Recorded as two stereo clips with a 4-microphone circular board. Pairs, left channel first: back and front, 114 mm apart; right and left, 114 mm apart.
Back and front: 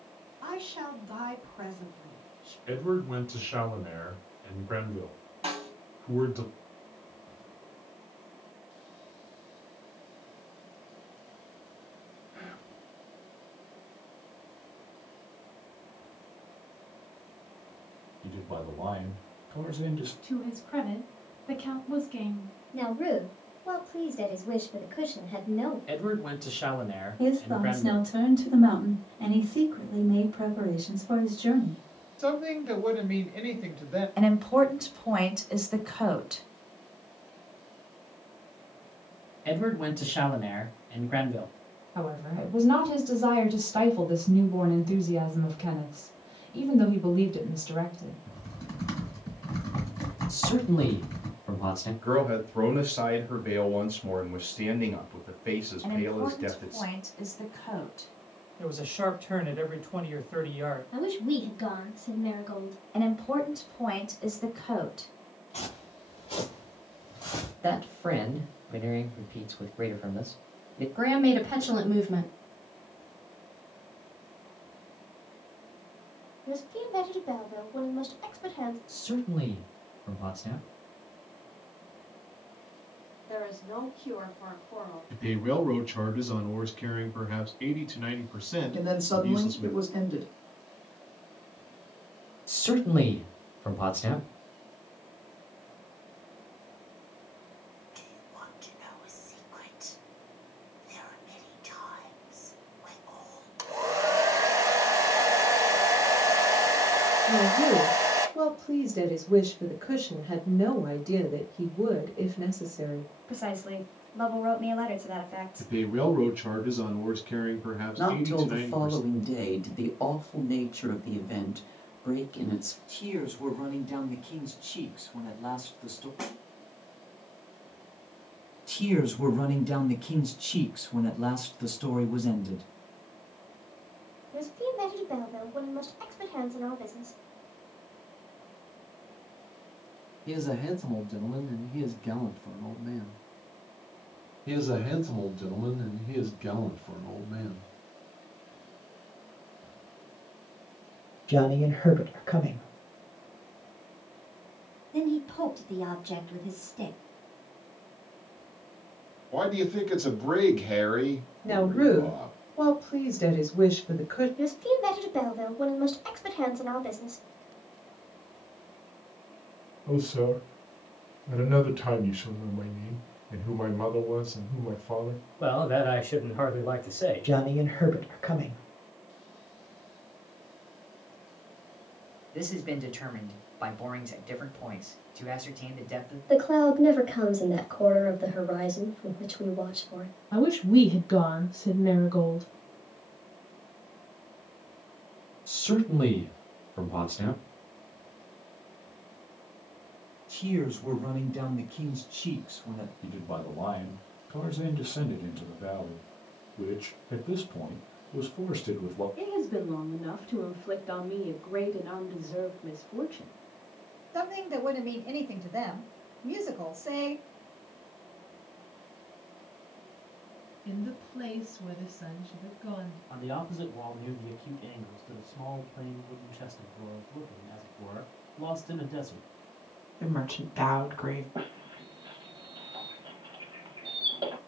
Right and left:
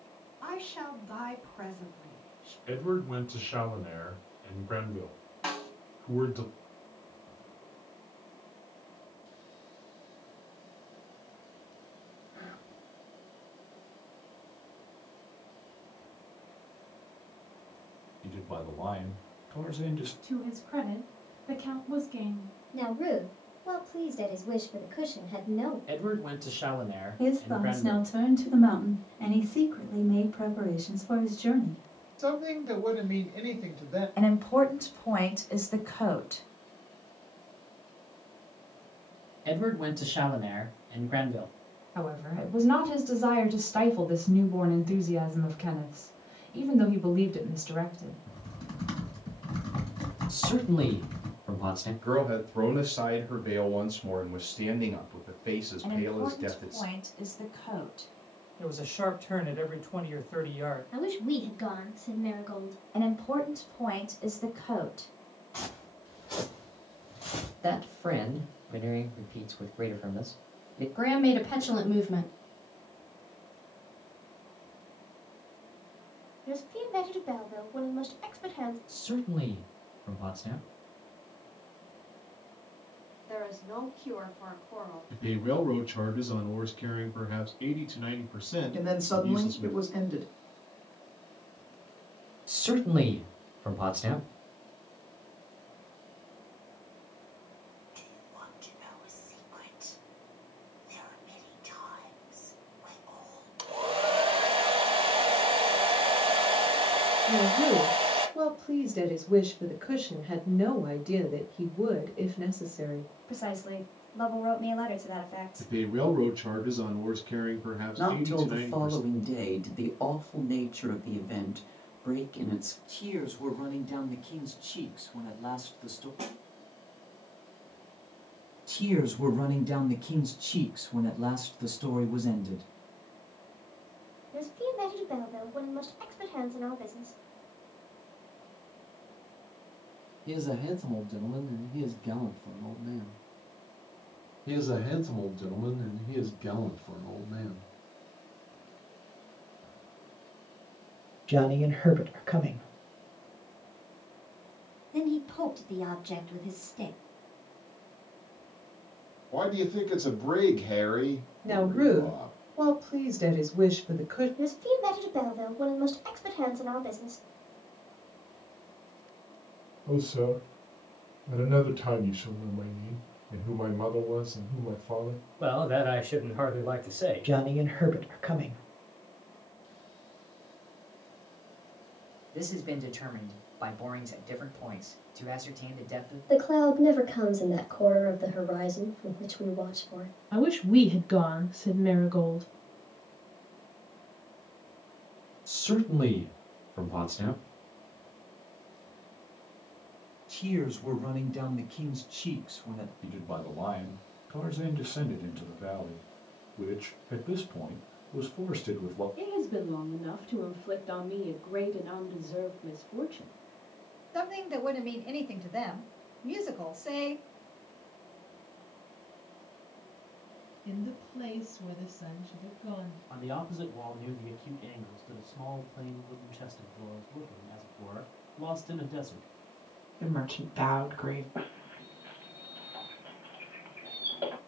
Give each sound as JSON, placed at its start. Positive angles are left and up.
{"t": 0.4, "sound": "a woman speaking", "azimuth_deg": -15, "distance_m": 1.9}
{"t": 2.7, "sound": "a man speaking", "azimuth_deg": -40, "distance_m": 1.7}
{"t": 5.4, "sound": "a snare drum", "azimuth_deg": 0, "distance_m": 1.8}
{"t": 12.3, "sound": "whispering", "azimuth_deg": -90, "distance_m": 1.1}
{"t": 18.2, "sound": "a man speaking", "azimuth_deg": 0, "distance_m": 2.0}
{"t": 20.2, "sound": "a woman speaking", "azimuth_deg": 120, "distance_m": 1.7}
{"t": 22.7, "sound": "a woman speaking", "azimuth_deg": -110, "distance_m": 2.0}
{"t": 25.9, "sound": "a man speaking", "azimuth_deg": 100, "distance_m": 1.3}
{"t": 27.2, "sound": "a woman speaking", "azimuth_deg": -30, "distance_m": 1.3}
{"t": 32.2, "sound": "a woman speaking", "azimuth_deg": 75, "distance_m": 1.1}
{"t": 34.2, "sound": "a woman speaking", "azimuth_deg": -70, "distance_m": 0.9}
{"t": 39.5, "sound": "a man speaking", "azimuth_deg": 110, "distance_m": 1.7}
{"t": 42.0, "sound": "a woman speaking", "azimuth_deg": 25, "distance_m": 1.6}
{"t": 48.3, "sound": "typing on a keyboard", "azimuth_deg": -125, "distance_m": 2.0}
{"t": 50.3, "sound": "a man speaking", "azimuth_deg": -125, "distance_m": 1.7}
{"t": 52.0, "sound": "a man speaking", "azimuth_deg": 60, "distance_m": 1.7}
{"t": 55.8, "sound": "a woman speaking", "azimuth_deg": -120, "distance_m": 1.6}
{"t": 58.6, "sound": "a man speaking", "azimuth_deg": -55, "distance_m": 1.1}
{"t": 60.9, "sound": "a woman speaking", "azimuth_deg": -145, "distance_m": 2.0}
{"t": 62.9, "sound": "a woman speaking", "azimuth_deg": -80, "distance_m": 1.3}
{"t": 65.5, "sound": "footsteps", "azimuth_deg": -160, "distance_m": 1.6}
{"t": 67.6, "sound": "a man speaking", "azimuth_deg": 55, "distance_m": 1.4}
{"t": 71.0, "sound": "a woman speaking", "azimuth_deg": -40, "distance_m": 1.8}
{"t": 76.5, "sound": "a woman speaking", "azimuth_deg": -165, "distance_m": 1.1}
{"t": 78.9, "sound": "a man speaking", "azimuth_deg": -130, "distance_m": 1.9}
{"t": 83.3, "sound": "a woman speaking", "azimuth_deg": -155, "distance_m": 1.9}
{"t": 85.1, "sound": "a man speaking", "azimuth_deg": -100, "distance_m": 2.5}
{"t": 88.7, "sound": "a woman speaking", "azimuth_deg": 15, "distance_m": 2.0}
{"t": 92.5, "sound": "a man speaking", "azimuth_deg": 145, "distance_m": 1.0}
{"t": 97.9, "sound": "whispering", "azimuth_deg": 95, "distance_m": 1.3}
{"t": 103.6, "sound": "a hair dryer", "azimuth_deg": 60, "distance_m": 0.5}
{"t": 107.3, "sound": "a woman speaking", "azimuth_deg": 20, "distance_m": 1.5}
{"t": 113.3, "sound": "a woman speaking", "azimuth_deg": -65, "distance_m": 1.3}
{"t": 115.6, "sound": "a man speaking", "azimuth_deg": 70, "distance_m": 2.0}
{"t": 118.0, "sound": "a woman speaking", "azimuth_deg": -135, "distance_m": 1.0}
{"t": 122.9, "sound": "a man speaking", "azimuth_deg": -105, "distance_m": 2.0}
{"t": 126.2, "sound": "a snare drum", "azimuth_deg": 85, "distance_m": 0.7}
{"t": 128.7, "sound": "a man speaking", "azimuth_deg": 95, "distance_m": 1.7}
{"t": 134.3, "sound": "a woman speaking", "azimuth_deg": 40, "distance_m": 1.1}
{"t": 140.3, "sound": "a man speaking", "azimuth_deg": 95, "distance_m": 1.4}
{"t": 144.5, "sound": "a man speaking", "azimuth_deg": -80, "distance_m": 1.9}
{"t": 151.3, "sound": "a man speaking", "azimuth_deg": 175, "distance_m": 1.3}
{"t": 154.9, "sound": "a woman speaking", "azimuth_deg": -130, "distance_m": 2.0}
{"t": 159.3, "sound": "a man speaking", "azimuth_deg": -85, "distance_m": 1.4}
{"t": 161.4, "sound": "a woman speaking", "azimuth_deg": 130, "distance_m": 1.2}
{"t": 164.4, "sound": "a woman speaking", "azimuth_deg": 80, "distance_m": 1.0}
{"t": 169.9, "sound": "a man speaking", "azimuth_deg": 80, "distance_m": 1.8}
{"t": 175.4, "sound": "a man speaking", "azimuth_deg": 135, "distance_m": 1.0}
{"t": 177.2, "sound": "a man speaking", "azimuth_deg": 145, "distance_m": 1.0}
{"t": 182.3, "sound": "a man speaking", "azimuth_deg": 75, "distance_m": 1.3}
{"t": 186.3, "sound": "a woman speaking", "azimuth_deg": -75, "distance_m": 1.5}
{"t": 190.3, "sound": "a woman speaking", "azimuth_deg": 170, "distance_m": 1.5}
{"t": 195.5, "sound": "a man speaking", "azimuth_deg": -130, "distance_m": 0.9}
{"t": 200.3, "sound": "a man speaking", "azimuth_deg": 10, "distance_m": 0.9}
{"t": 203.0, "sound": "a man speaking", "azimuth_deg": -165, "distance_m": 1.6}
{"t": 209.2, "sound": "a woman speaking", "azimuth_deg": -105, "distance_m": 1.9}
{"t": 214.1, "sound": "a woman speaking", "azimuth_deg": 15, "distance_m": 1.0}
{"t": 220.7, "sound": "a woman speaking", "azimuth_deg": -95, "distance_m": 2.5}
{"t": 223.1, "sound": "a man speaking", "azimuth_deg": -130, "distance_m": 2.0}
{"t": 230.0, "sound": "a woman speaking", "azimuth_deg": -115, "distance_m": 2.0}
{"t": 231.3, "sound": "a squeak", "azimuth_deg": 30, "distance_m": 0.9}